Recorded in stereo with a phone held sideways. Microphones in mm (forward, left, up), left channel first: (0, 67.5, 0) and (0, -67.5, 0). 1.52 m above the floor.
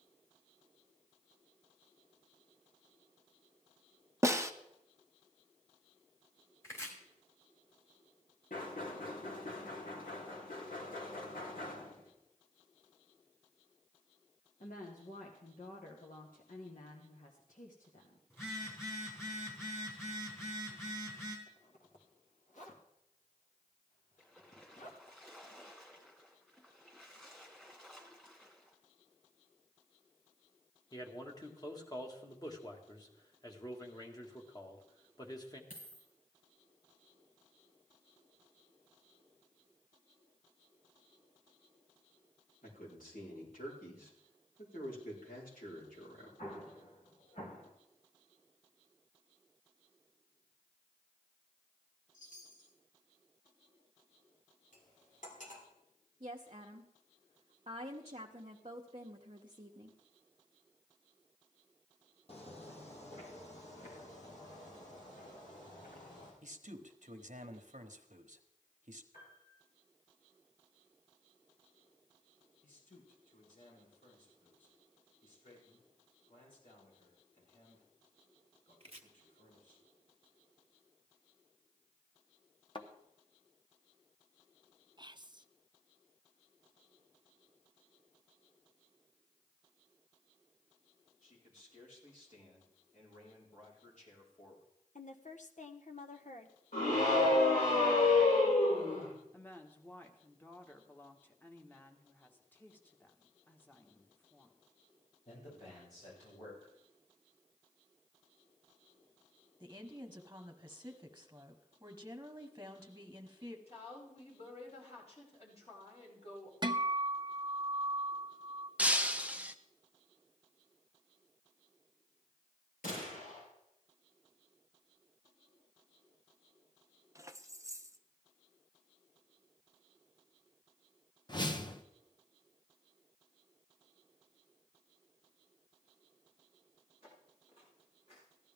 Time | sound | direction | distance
4.2 | a snare drum | 20° right (ahead or behind) | 0.7 m
6.6 | chopping | 20° left (ahead or behind) | 3 m
8.5 | knocking | 85° left | 3.5 m
14.6 | a woman speaking | 75° left (ahead or behind) | 1.5 m
18.3 | a phone buzzing | 20° left (ahead or behind) | 4 m
21.5 | a zipper | 65° left (ahead or behind) | 1.8 m
24.2 | a splash | 10° left (ahead or behind) | 2.5 m
30.9 | a man speaking | 30° left (ahead or behind) | 1.9 m
35.7 | a dropped coin | 70° left (ahead or behind) | 3.5 m
42.6 | a man speaking | 85° left | 4.5 m
46.4 | an explosion | 55° left (ahead or behind) | 2 m
52.1 | a chime | 75° left (ahead or behind) | 3.5 m
54.7 | cutlery clinking | 65° left (ahead or behind) | 2.5 m
56.2 | a woman speaking | 50° right (ahead or behind) | 0.9 m
62.3 | footsteps | 45° left (ahead or behind) | 2.5 m
66.4 | a man speaking | 60° right (ahead or behind) | 1.1 m
69.1 | a piano | 65° left (ahead or behind) | 7.5 m
72.6 | a man speaking | 75° left (ahead or behind) | 7.5 m
78.8 | chopping | 45° right (ahead or behind) | 1.0 m
82.8 | a thud | 35° left (ahead or behind) | 1.1 m
85.0 | whispering | 35° right (ahead or behind) | 0.5 m
91.2 | a man speaking | 65° left (ahead or behind) | 4.5 m
95.0 | a woman speaking | 60° left (ahead or behind) | 1.0 m
96.7 | a scream | 85° left | 5.5 m
99.3 | a woman speaking | 15° left (ahead or behind) | 1.4 m
105.2 | a man speaking | 65° left (ahead or behind) | 7 m
109.6 | a woman speaking | 20° right (ahead or behind) | 1.2 m
113.7 | a woman speaking | 50° left (ahead or behind) | 6 m
116.6 | a guitar | 35° right (ahead or behind) | 0.7 m
118.8 | breaking glass | 10° right (ahead or behind) | 0.6 m
122.8 | a gunshot | 80° left | 6.5 m
127.2 | keys jangling | 25° right (ahead or behind) | 0.6 m
131.3 | a whoosh | 30° left (ahead or behind) | 0.7 m
137.0 | footsteps | 50° left (ahead or behind) | 6.5 m